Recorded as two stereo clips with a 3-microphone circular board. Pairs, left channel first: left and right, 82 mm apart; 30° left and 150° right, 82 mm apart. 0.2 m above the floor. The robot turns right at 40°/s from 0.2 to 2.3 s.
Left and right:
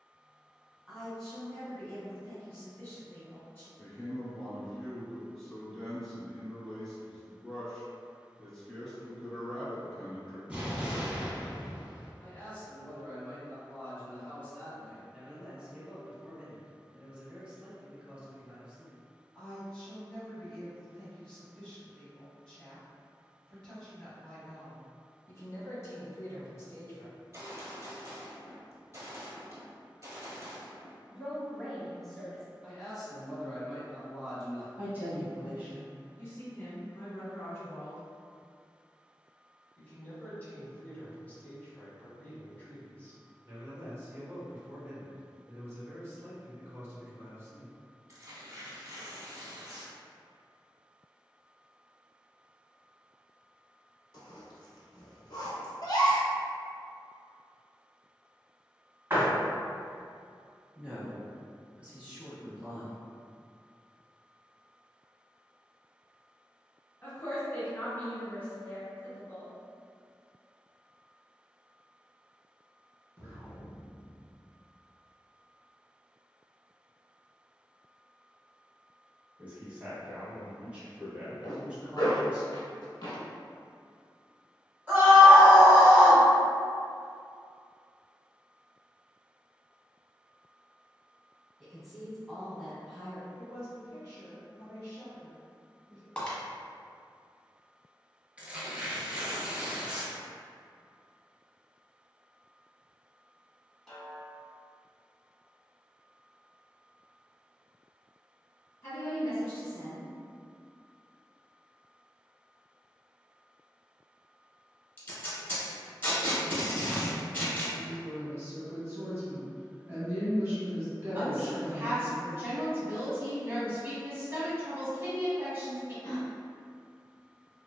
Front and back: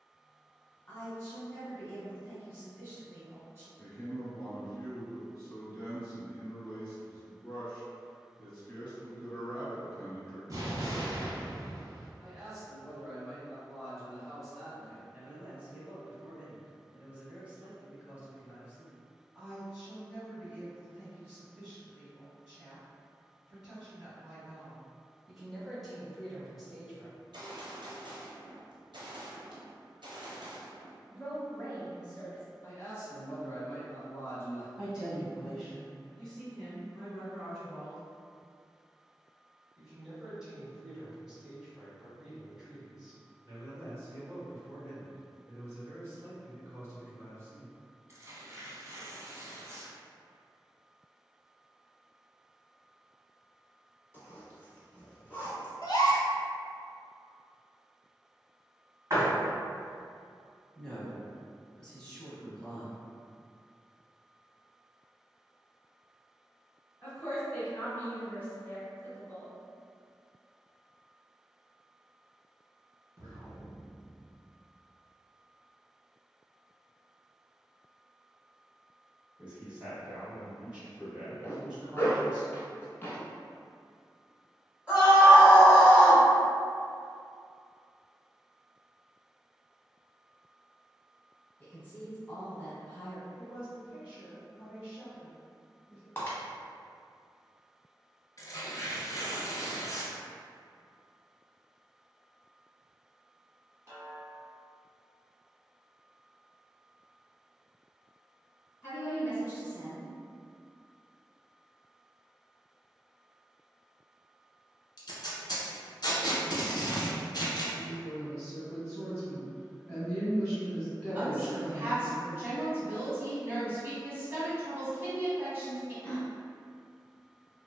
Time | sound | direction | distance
0.9 | a woman speaking | 5° right | 1.8 m
3.8 | a man speaking | 35° left | 1.0 m
10.5 | an explosion | 155° right | 0.7 m
12.2 | a man speaking | 125° left | 1.1 m
15.1 | a man speaking | 135° right | 1.0 m
19.4 | a woman speaking | 145° left | 1.1 m
25.3 | a man speaking | 125° left | 1.3 m
27.1 | a gunshot | 140° right | 0.9 m
31.1 | a woman speaking | straight ahead | 1.0 m
32.6 | a man speaking | 5° right | 1.3 m
34.8 | a woman speaking | 85° right | 1.1 m
36.2 | a woman speaking | 110° left | 1.6 m
39.8 | a man speaking | 135° left | 1.1 m
43.5 | a man speaking | 120° right | 1.4 m
48.1 | tearing paper | 115° right | 0.6 m
54.1 | a zipper | 90° left | 0.9 m
55.8 | a gasp | 60° left | 0.6 m
59.1 | a door slam | 135° right | 1.4 m
60.8 | a woman speaking | 40° right | 1.1 m
67.0 | a woman speaking | 65° left | 1.4 m
73.2 | an explosion | 135° right | 1.2 m
79.4 | a man speaking | 110° right | 1.0 m
81.4 | a zipper | 90° left | 0.8 m
84.9 | a scream | 95° right | 1.5 m
91.6 | a woman speaking | straight ahead | 1.1 m
93.3 | a woman speaking | 75° right | 1.4 m
96.2 | breaking glass | 35° left | 0.7 m
98.4 | tearing paper | 15° right | 0.7 m
103.9 | a snare drum | 175° left | 1.1 m
108.8 | a woman speaking | 55° left | 1.7 m
115.0 | tape being pulled | 30° left | 1.2 m
117.7 | a woman speaking | 55° right | 1.9 m
121.2 | a woman speaking | 115° right | 1.1 m
126.0 | a gasp | 95° left | 0.8 m